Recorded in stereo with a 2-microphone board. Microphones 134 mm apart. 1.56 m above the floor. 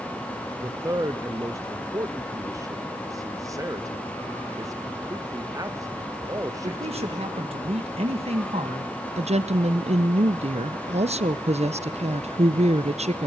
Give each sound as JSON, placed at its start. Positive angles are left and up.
{"t": 0.6, "sound": "a man speaking", "side_deg": -25, "distance_m": 0.7}
{"t": 6.6, "sound": "a woman speaking", "side_deg": -50, "distance_m": 1.6}
{"t": 9.2, "sound": "a woman speaking", "side_deg": -55, "distance_m": 0.7}